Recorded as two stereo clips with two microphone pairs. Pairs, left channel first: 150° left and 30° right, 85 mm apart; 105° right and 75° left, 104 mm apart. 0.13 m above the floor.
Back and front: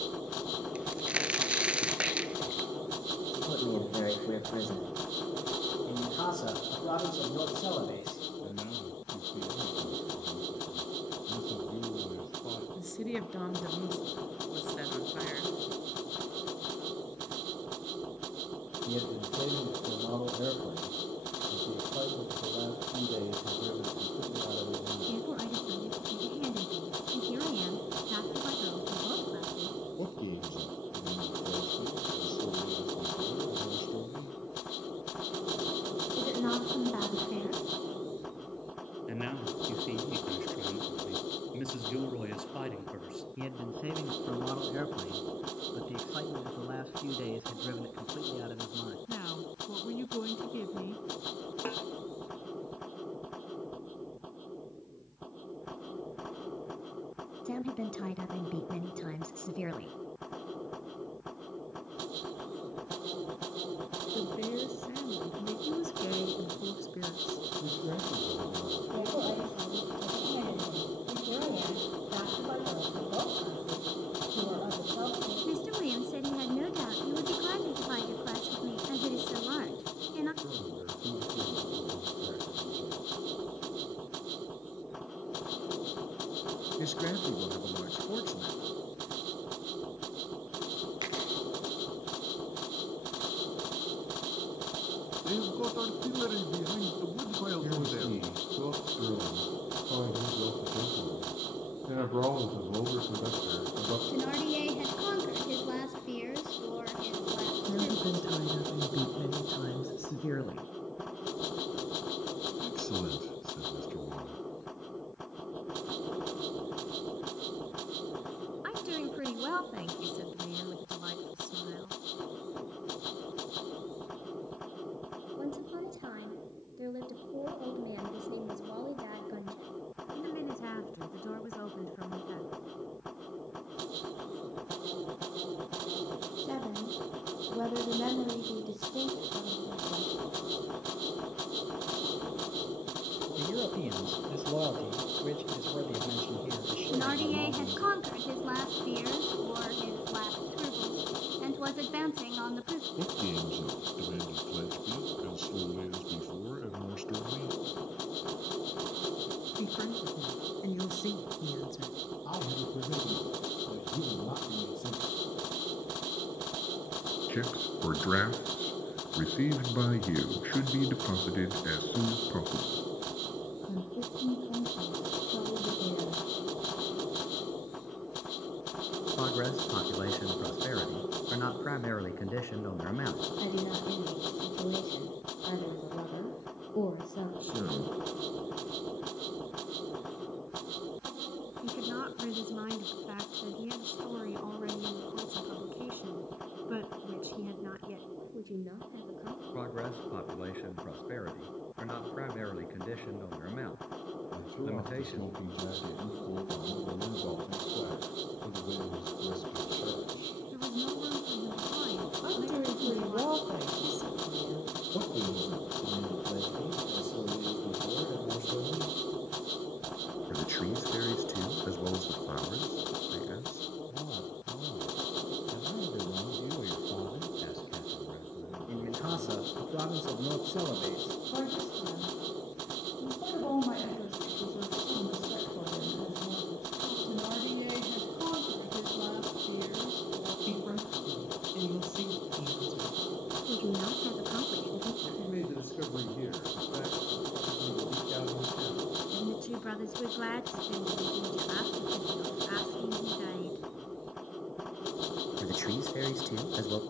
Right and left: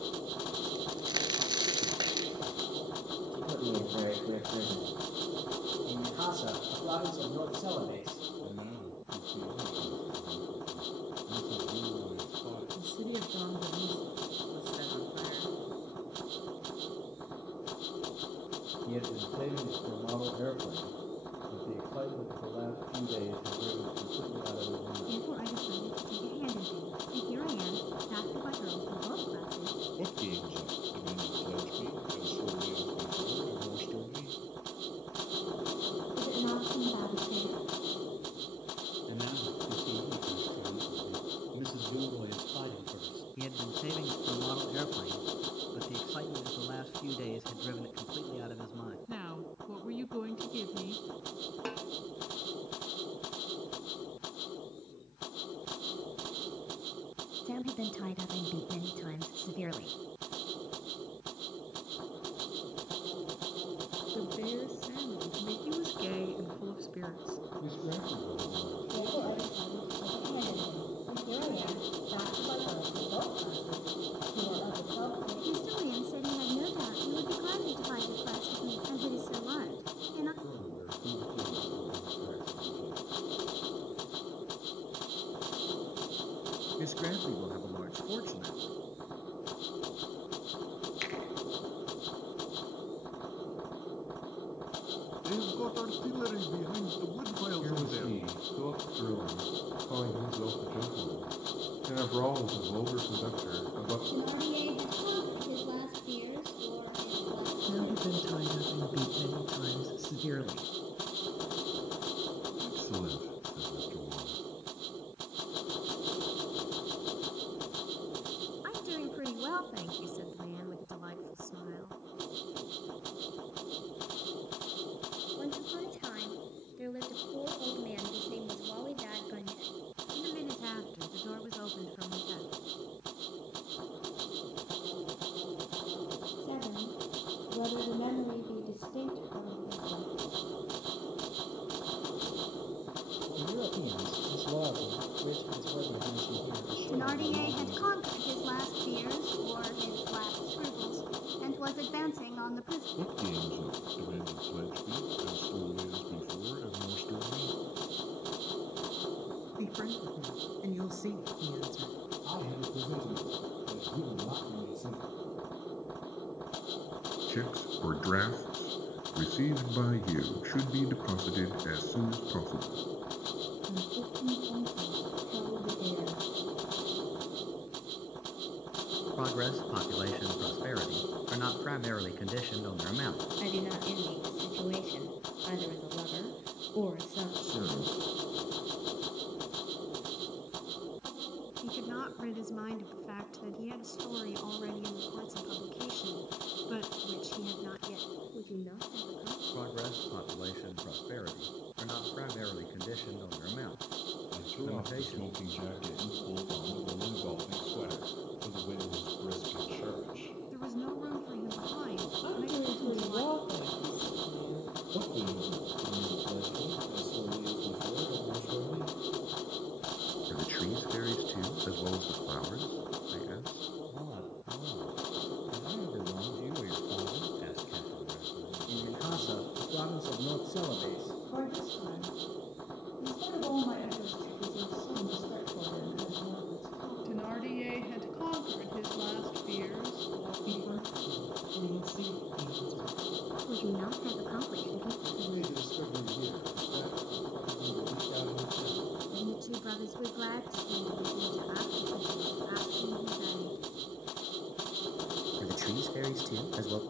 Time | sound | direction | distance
0.8 | a crack | 45° left | 1.1 m
3.3 | a man speaking | 115° left | 6.5 m
5.8 | a man speaking | 120° left | 6.5 m
8.4 | a man speaking | 115° left | 2.5 m
12.8 | a woman speaking | 65° left | 2 m
18.9 | a man speaking | 10° left | 4.5 m
25.1 | a woman speaking | 65° right | 1.7 m
30.0 | a man speaking | 155° left | 2.5 m
36.2 | a woman speaking | 130° right | 8 m
39.1 | a man speaking | 50° left | 3 m
43.4 | a man speaking | 40° right | 1.1 m
49.1 | a woman speaking | 145° left | 1.1 m
51.6 | a snare drum | 165° left | 1.3 m
57.5 | a woman speaking | 155° right | 1.5 m
64.1 | a woman speaking | 160° right | 3 m
65.7 | a woman speaking | 150° left | 1.5 m
67.6 | a man speaking | 70° right | 4.5 m
68.9 | a woman speaking | 60° right | 9.5 m
75.5 | a woman speaking | 50° left | 1.4 m
80.4 | a man speaking | 75° right | 6 m
86.8 | a man speaking | 125° left | 1.6 m
91.0 | a finger snap | 10° right | 3 m
95.2 | a man speaking | 55° right | 1.0 m
97.6 | a man speaking | 25° right | 4.5 m
104.1 | a woman speaking | 60° left | 2.5 m
107.6 | a woman speaking | 170° left | 1.8 m
112.6 | a man speaking | 75° left | 1.5 m
118.6 | a woman speaking | 35° left | 1.2 m
125.4 | a woman speaking | 5° right | 3 m
130.2 | a woman speaking | 175° right | 1.3 m
136.4 | a woman speaking | 115° right | 5.5 m
143.4 | a man speaking | 45° left | 2.5 m
146.9 | a woman speaking | 75° right | 1.3 m
153.0 | a man speaking | 40° left | 1.1 m
159.6 | a woman speaking | 125° left | 2 m
162.2 | a man speaking | 125° left | 5 m
167.3 | a man speaking | 150° right | 2 m
173.6 | a woman speaking | 135° left | 5 m
179.2 | a man speaking | straight behind | 1.8 m
183.4 | a woman speaking | 170° left | 3.5 m
187.4 | a man speaking | 5° left | 1.7 m
191.6 | a woman speaking | 20° right | 1.6 m
198.2 | a woman speaking | 60° right | 2.5 m
199.5 | a man speaking | 145° right | 2.5 m
204.3 | a man speaking | 170° left | 4.5 m
210.5 | a woman speaking | 15° right | 1.5 m
212.2 | a woman speaking | 75° right | 3.5 m
214.9 | a man speaking | 100° left | 5.5 m
220.3 | a man speaking | 170° right | 1.5 m
223.9 | a man speaking | 135° left | 1.9 m
228.7 | a man speaking | 65° right | 1.7 m
231.3 | a woman speaking | 160° right | 8.5 m
237.1 | a woman speaking | 15° right | 3 m
240.5 | a woman speaking | 110° right | 4 m
243.3 | a woman speaking | 165° right | 1.5 m
245.0 | a man speaking | 145° right | 6 m
249.1 | a woman speaking | 80° left | 1.4 m
255.4 | a man speaking | 115° left | 1.9 m